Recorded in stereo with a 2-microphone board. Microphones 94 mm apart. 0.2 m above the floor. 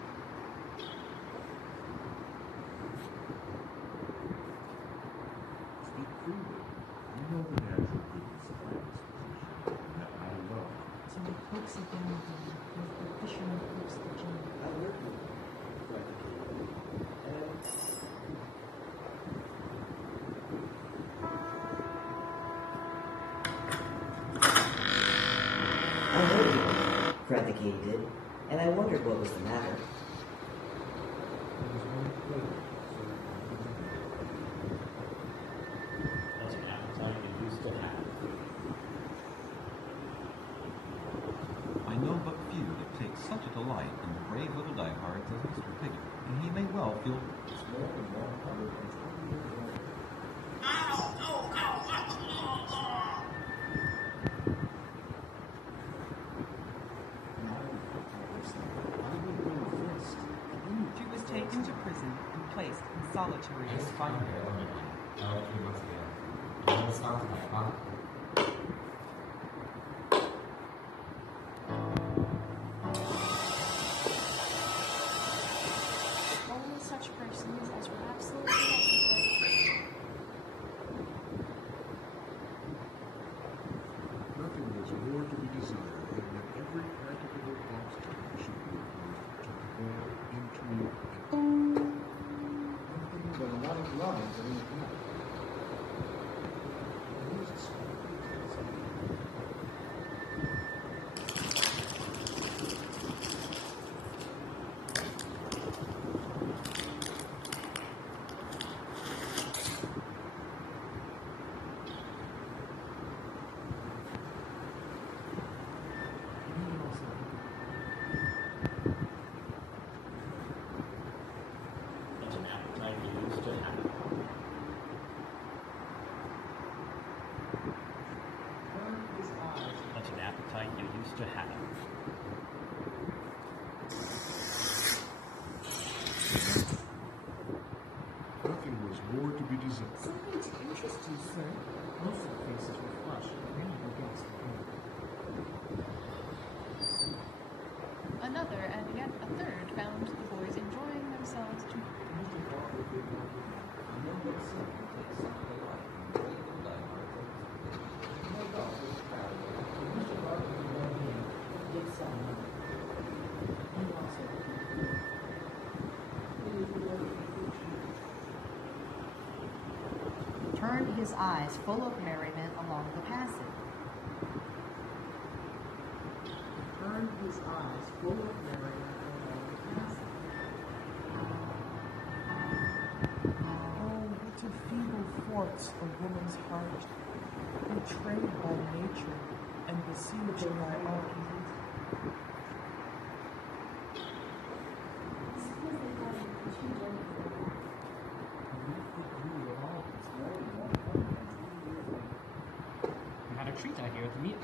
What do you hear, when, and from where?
5.8 s a man speaking: 20° right (ahead or behind), 1.6 m
11.1 s a woman speaking: 10° right (ahead or behind), 1.2 m
14.6 s a man speaking: 75° left (ahead or behind), 4 m
17.6 s a doorbell: 10° right (ahead or behind), 3.5 m
21.2 s a trumpet: 35° right (ahead or behind), 1.5 m
23.4 s a squeak: 20° left (ahead or behind), 0.7 m
26.1 s a man speaking: 25° left (ahead or behind), 4 m
31.6 s a man speaking: 5° right (ahead or behind), 4 m
36.4 s a man speaking: 50° right (ahead or behind), 3.5 m
41.9 s a man speaking: 10° left (ahead or behind), 1.1 m
47.5 s a man speaking: 35° right (ahead or behind), 6 m
50.6 s a shout: 10° left (ahead or behind), 3 m
57.4 s a man speaking: 50° left (ahead or behind), 5 m
61.0 s a woman speaking: 15° right (ahead or behind), 1.0 m
63.6 s a man speaking: 75° left (ahead or behind), 6.5 m
66.7 s chopping: 40° right (ahead or behind), 9 m
71.6 s a piano: 5° right (ahead or behind), 1.8 m
72.9 s a hair dryer: 55° left (ahead or behind), 5 m
76.5 s a woman speaking: 10° left (ahead or behind), 1.4 m
78.5 s a scream: 40° right (ahead or behind), 8.5 m
84.3 s a man speaking: 10° right (ahead or behind), 1.6 m
91.3 s a violin: 80° right, 1.6 m
92.9 s a man speaking: 20° left (ahead or behind), 6 m
97.2 s a man speaking: 70° right (ahead or behind), 5 m
101.2 s crumpling: 75° left (ahead or behind), 2.5 m
104.9 s a crack: 5° left (ahead or behind), 2.5 m
109.5 s a camera shutter: 80° right, 7.5 m
116.5 s a woman speaking: 45° right (ahead or behind), 1.9 m
122.2 s a man speaking: 60° right (ahead or behind), 3.5 m
128.5 s a woman speaking: 80° right, 8 m
129.9 s a man speaking: 15° left (ahead or behind), 1.0 m
133.9 s a zipper: 30° left (ahead or behind), 1.0 m
135.6 s keys jangling: 75° right (ahead or behind), 9.5 m
138.4 s a man speaking: 5° left (ahead or behind), 1.7 m
140.0 s a woman speaking: 20° right (ahead or behind), 3.5 m
142.0 s a man speaking: 25° left (ahead or behind), 1.3 m
145.7 s a squeak: centre (ahead or behind), 1.8 m
148.2 s a woman speaking: centre (ahead or behind), 1.1 m
152.0 s a man speaking: 80° right, 8 m
153.9 s a man speaking: 65° right (ahead or behind), 8 m
159.8 s a man speaking: 75° right (ahead or behind), 8.5 m
163.7 s a woman speaking: 75° left (ahead or behind), 5 m
166.4 s a woman speaking: 75° right (ahead or behind), 6 m
170.4 s a woman speaking: 20° right (ahead or behind), 1.4 m
176.6 s a woman speaking: 30° left (ahead or behind), 2.0 m
181.1 s a piano: 45° right (ahead or behind), 0.8 m
183.8 s a woman speaking: 20° left (ahead or behind), 1.0 m
190.2 s a woman speaking: 10° right (ahead or behind), 4 m
195.2 s a woman speaking: 80° right, 6.5 m
198.5 s a man speaking: 30° left (ahead or behind), 1.5 m
199.9 s a man speaking: 25° right (ahead or behind), 4 m
203.3 s a man speaking: 15° left (ahead or behind), 1.5 m